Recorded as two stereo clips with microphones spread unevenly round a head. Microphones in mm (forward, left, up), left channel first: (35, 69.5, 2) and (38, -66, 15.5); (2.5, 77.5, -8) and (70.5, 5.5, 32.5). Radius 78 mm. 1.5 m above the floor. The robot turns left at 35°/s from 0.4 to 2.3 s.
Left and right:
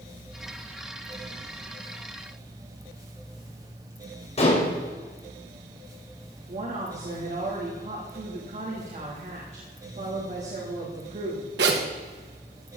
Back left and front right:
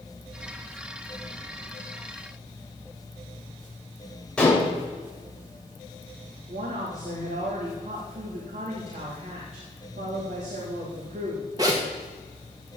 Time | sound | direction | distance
4.4 | dishes clattering | 50° left | 4 m
6.5 | a woman speaking | 50° right | 2 m
11.6 | a zipper | 115° right | 1.4 m